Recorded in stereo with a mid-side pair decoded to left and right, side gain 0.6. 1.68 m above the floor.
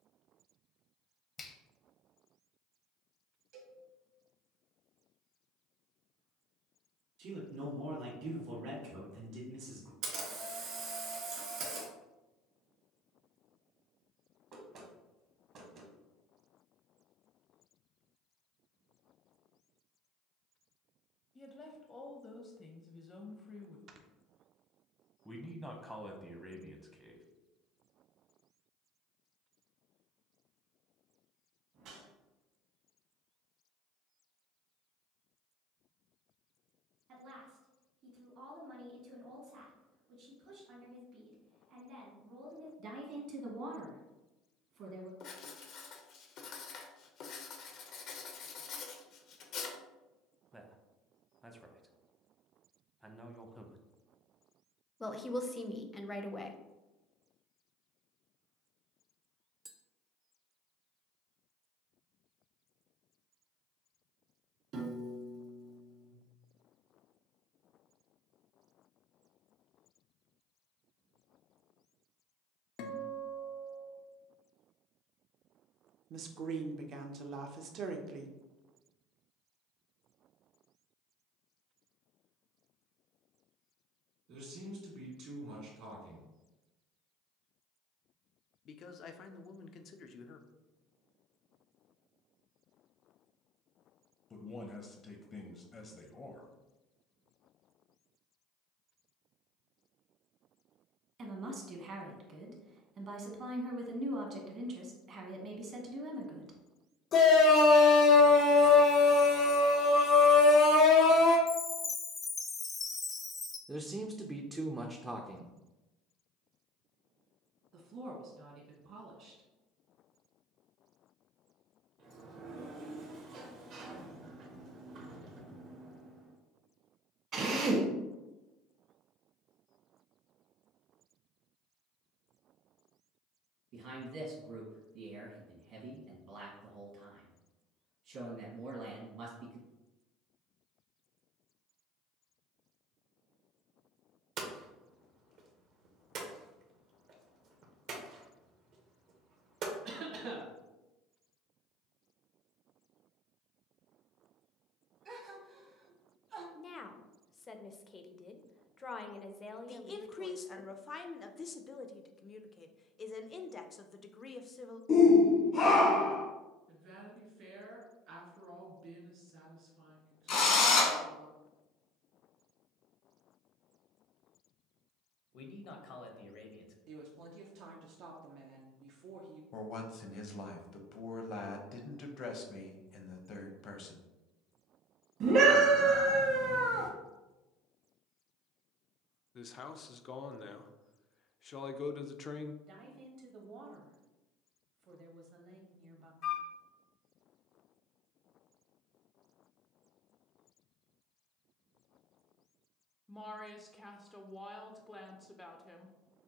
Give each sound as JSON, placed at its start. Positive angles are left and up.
{"t": 1.4, "sound": "a finger snap", "azimuth_deg": 35, "distance_m": 0.8}
{"t": 3.5, "sound": "a cowbell", "azimuth_deg": -65, "distance_m": 1.5}
{"t": 7.2, "sound": "a man speaking", "azimuth_deg": -70, "distance_m": 1.9}
{"t": 10.0, "sound": "a camera shutter", "azimuth_deg": -60, "distance_m": 1.7}
{"t": 14.5, "sound": "knocking", "azimuth_deg": -55, "distance_m": 1.3}
{"t": 21.4, "sound": "a woman speaking", "azimuth_deg": 25, "distance_m": 0.7}
{"t": 23.9, "sound": "snoring", "azimuth_deg": -50, "distance_m": 0.6}
{"t": 25.2, "sound": "a man speaking", "azimuth_deg": -5, "distance_m": 0.7}
{"t": 31.7, "sound": "a whoosh", "azimuth_deg": -65, "distance_m": 1.7}
{"t": 37.1, "sound": "a woman speaking", "azimuth_deg": -60, "distance_m": 1.6}
{"t": 42.8, "sound": "a woman speaking", "azimuth_deg": -60, "distance_m": 1.6}
{"t": 45.2, "sound": "writing", "azimuth_deg": 60, "distance_m": 0.8}
{"t": 50.5, "sound": "a man speaking", "azimuth_deg": -10, "distance_m": 0.7}
{"t": 55.0, "sound": "a woman speaking", "azimuth_deg": 10, "distance_m": 0.7}
{"t": 59.6, "sound": "tapping", "azimuth_deg": -10, "distance_m": 0.5}
{"t": 64.7, "sound": "a piano", "azimuth_deg": -60, "distance_m": 1.6}
{"t": 72.8, "sound": "a guitar", "azimuth_deg": 70, "distance_m": 0.6}
{"t": 76.1, "sound": "a woman speaking", "azimuth_deg": -55, "distance_m": 0.7}
{"t": 84.3, "sound": "a man speaking", "azimuth_deg": -70, "distance_m": 2.0}
{"t": 88.7, "sound": "a man speaking", "azimuth_deg": 50, "distance_m": 0.5}
{"t": 94.3, "sound": "a man speaking", "azimuth_deg": 30, "distance_m": 0.7}
{"t": 101.2, "sound": "a woman speaking", "azimuth_deg": -45, "distance_m": 1.1}
{"t": 107.1, "sound": "a shout", "azimuth_deg": 50, "distance_m": 0.8}
{"t": 111.5, "sound": "a chime", "azimuth_deg": 25, "distance_m": 0.7}
{"t": 113.7, "sound": "a man speaking", "azimuth_deg": -15, "distance_m": 0.5}
{"t": 117.7, "sound": "a woman speaking", "azimuth_deg": -60, "distance_m": 1.6}
{"t": 122.0, "sound": "a sliding door", "azimuth_deg": -60, "distance_m": 1.0}
{"t": 127.3, "sound": "a drill", "azimuth_deg": -55, "distance_m": 1.4}
{"t": 133.7, "sound": "a man speaking", "azimuth_deg": -65, "distance_m": 1.6}
{"t": 144.4, "sound": "hammering", "azimuth_deg": -60, "distance_m": 1.0}
{"t": 149.8, "sound": "a cough", "azimuth_deg": -60, "distance_m": 1.4}
{"t": 155.1, "sound": "a gasp", "azimuth_deg": -40, "distance_m": 0.9}
{"t": 156.6, "sound": "a woman speaking", "azimuth_deg": 25, "distance_m": 0.6}
{"t": 159.7, "sound": "a woman speaking", "azimuth_deg": 30, "distance_m": 0.5}
{"t": 164.9, "sound": "a shout", "azimuth_deg": 40, "distance_m": 0.6}
{"t": 166.7, "sound": "a woman speaking", "azimuth_deg": -65, "distance_m": 1.9}
{"t": 170.3, "sound": "a drill", "azimuth_deg": 65, "distance_m": 1.5}
{"t": 175.3, "sound": "a man speaking", "azimuth_deg": 65, "distance_m": 1.1}
{"t": 176.9, "sound": "a woman speaking", "azimuth_deg": -65, "distance_m": 0.6}
{"t": 179.5, "sound": "a man speaking", "azimuth_deg": 55, "distance_m": 1.0}
{"t": 185.2, "sound": "a scream", "azimuth_deg": -60, "distance_m": 1.5}
{"t": 189.3, "sound": "a man speaking", "azimuth_deg": 40, "distance_m": 0.5}
{"t": 192.6, "sound": "a woman speaking", "azimuth_deg": -60, "distance_m": 1.2}
{"t": 196.2, "sound": "a flute", "azimuth_deg": 65, "distance_m": 0.7}
{"t": 203.1, "sound": "a woman speaking", "azimuth_deg": 5, "distance_m": 0.5}